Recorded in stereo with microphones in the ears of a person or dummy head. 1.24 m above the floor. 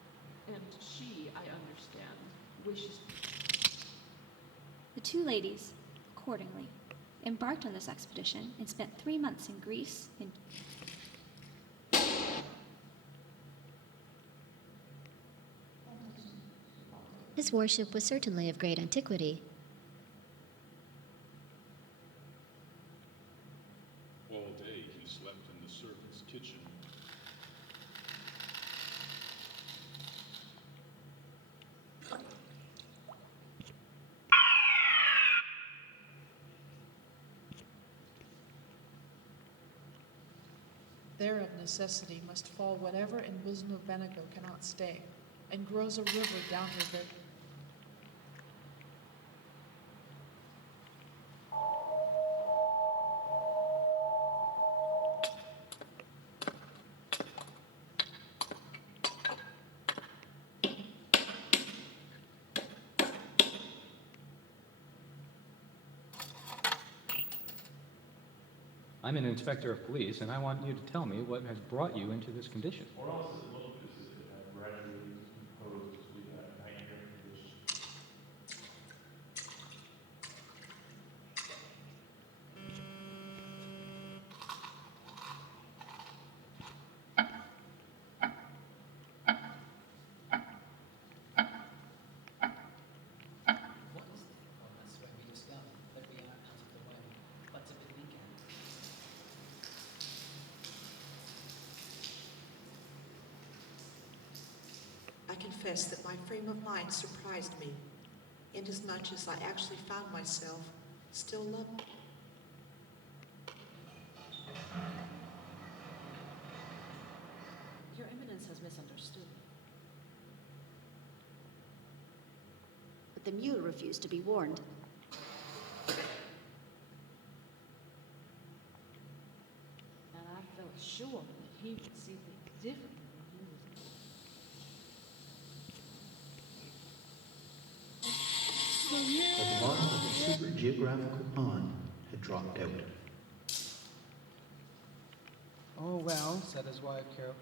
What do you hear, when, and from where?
0.5 s a woman speaking: 60° left (ahead or behind), 1.7 m
3.1 s scissors: centre (ahead or behind), 0.7 m
5.0 s a woman speaking: 15° right (ahead or behind), 0.7 m
10.5 s crumpling: 80° left, 6.5 m
11.9 s a gunshot: 45° left (ahead or behind), 1.2 m
15.8 s a woman speaking: 20° left (ahead or behind), 8.5 m
17.4 s a woman speaking: 40° right (ahead or behind), 0.6 m
24.3 s a man speaking: 45° left (ahead or behind), 2.5 m
26.8 s a squeak: 30° left (ahead or behind), 5 m
32.0 s a splash: 65° right (ahead or behind), 2.5 m
34.3 s a fire alarm: 10° left (ahead or behind), 0.9 m
41.2 s a woman speaking: 70° right (ahead or behind), 1.9 m
46.1 s a camera shutter: centre (ahead or behind), 3.5 m
51.5 s an alarm: 45° left (ahead or behind), 8.5 m
55.2 s chopping: 30° left (ahead or behind), 0.7 m
60.6 s hammering: 40° left (ahead or behind), 1.2 m
66.1 s a dropped coin: 10° left (ahead or behind), 0.6 m
69.0 s a man speaking: 15° left (ahead or behind), 1.0 m
73.0 s a man speaking: 35° left (ahead or behind), 6.5 m
77.7 s a splash: 60° left (ahead or behind), 4 m
82.6 s a phone buzzing: 80° left, 2.5 m
84.3 s chewing: 5° left (ahead or behind), 5 m
87.2 s ticking: 45° right (ahead or behind), 0.9 m
93.9 s a man speaking: 45° left (ahead or behind), 5.5 m
98.4 s dripping: 10° left (ahead or behind), 9.5 m
105.3 s a woman speaking: 55° left (ahead or behind), 3 m
111.8 s chopping: 20° right (ahead or behind), 6 m
113.7 s a sliding door: 10° left (ahead or behind), 3.5 m
117.9 s a woman speaking: 30° left (ahead or behind), 3 m
123.2 s a woman speaking: 80° right, 1.1 m
125.1 s a sliding door: 60° right (ahead or behind), 10 m
130.1 s a woman speaking: 20° left (ahead or behind), 2.5 m
133.8 s singing: 30° left (ahead or behind), 0.7 m
139.4 s a man speaking: 10° right (ahead or behind), 3.5 m
143.5 s crumpling: 65° left (ahead or behind), 9 m
145.8 s a man speaking: 25° left (ahead or behind), 1.4 m